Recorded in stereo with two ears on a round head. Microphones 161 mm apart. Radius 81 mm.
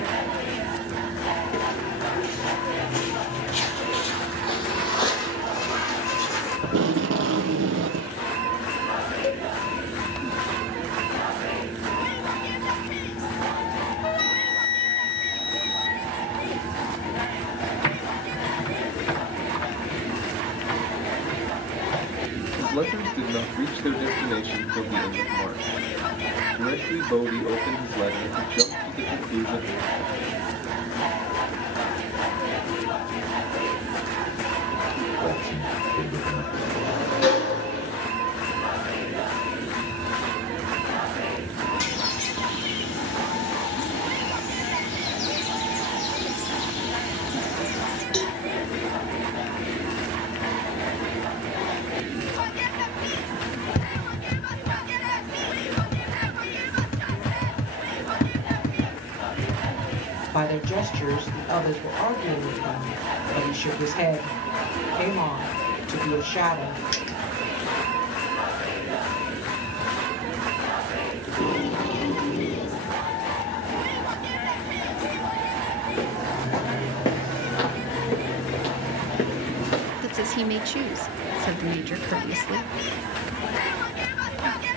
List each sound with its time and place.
1.5 s footsteps: 50° left (ahead or behind), 2 m; by 6.5 s 15° left (ahead or behind), 4.5 m
6.6 s tape being pulled: 75° right (ahead or behind), 0.5 m
9.2 s a cowbell: 30° left (ahead or behind), 0.5 m
14.0 s a flute: 30° left (ahead or behind), 0.6 m
17.8 s typing on a keyboard: 25° left (ahead or behind), 7 m
22.6 s a man speaking: 10° left (ahead or behind), 2 m
28.6 s a rattle: 30° right (ahead or behind), 0.7 m
35.2 s a man speaking: 15° left (ahead or behind), 6.5 m
36.5 s a sliding door: 60° left (ahead or behind), 3 m
41.8 s a bird: 70° left (ahead or behind), 2.5 m
48.1 s a cowbell: 5° left (ahead or behind), 1.3 m
53.8 s tapping: 45° left (ahead or behind), 2 m
60.3 s a woman speaking: 40° left (ahead or behind), 4.5 m
66.9 s a dropped coin: 10° left (ahead or behind), 5 m
71.3 s tape being pulled: 40° left (ahead or behind), 1.7 m
76.0 s footsteps: 15° left (ahead or behind), 4 m; by 79.9 s 40° left (ahead or behind), 6.5 m
80.0 s a woman speaking: 70° right (ahead or behind), 0.6 m